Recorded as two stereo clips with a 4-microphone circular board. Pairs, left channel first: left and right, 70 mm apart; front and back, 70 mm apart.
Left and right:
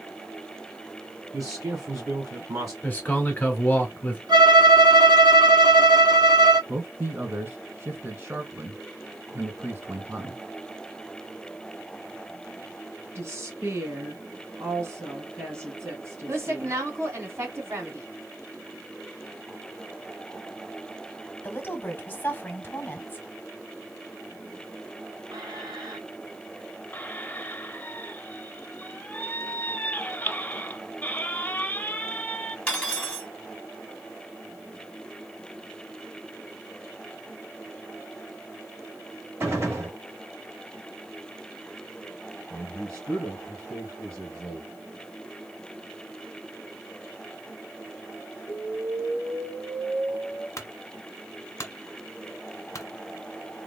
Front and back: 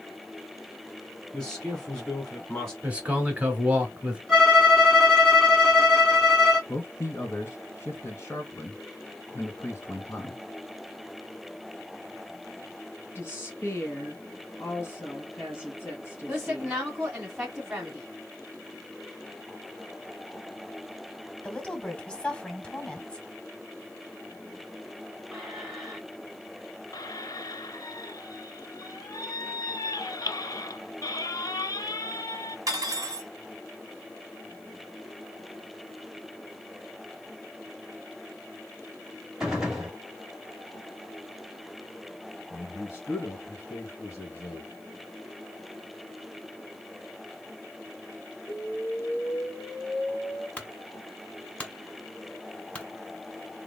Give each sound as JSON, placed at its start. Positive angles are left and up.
{"t": 1.3, "sound": "a man speaking", "azimuth_deg": -75, "distance_m": 1.9}
{"t": 2.8, "sound": "a man speaking", "azimuth_deg": 130, "distance_m": 1.6}
{"t": 4.3, "sound": "a violin", "azimuth_deg": -90, "distance_m": 2.5}
{"t": 6.7, "sound": "a man speaking", "azimuth_deg": -50, "distance_m": 2.0}
{"t": 13.2, "sound": "a woman speaking", "azimuth_deg": -50, "distance_m": 2.5}
{"t": 16.3, "sound": "a woman speaking", "azimuth_deg": -105, "distance_m": 1.5}
{"t": 21.4, "sound": "a woman speaking", "azimuth_deg": 60, "distance_m": 1.1}
{"t": 25.3, "sound": "a squeak", "azimuth_deg": -100, "distance_m": 2.0}
{"t": 26.9, "sound": "a squeak", "azimuth_deg": 25, "distance_m": 0.6}
{"t": 32.7, "sound": "cutlery clinking", "azimuth_deg": 160, "distance_m": 1.2}
{"t": 39.4, "sound": "a gunshot", "azimuth_deg": -105, "distance_m": 1.5}
{"t": 42.5, "sound": "a man speaking", "azimuth_deg": -55, "distance_m": 2.5}
{"t": 48.5, "sound": "an explosion", "azimuth_deg": -70, "distance_m": 1.9}
{"t": 50.6, "sound": "a clunk", "azimuth_deg": 65, "distance_m": 1.0}